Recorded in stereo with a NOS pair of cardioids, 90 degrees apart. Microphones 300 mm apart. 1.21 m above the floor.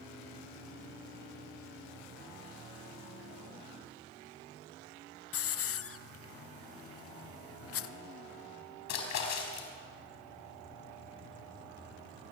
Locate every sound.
5.3 s a hiss: 55° left, 0.9 m
8.9 s a splash: 70° left, 4.5 m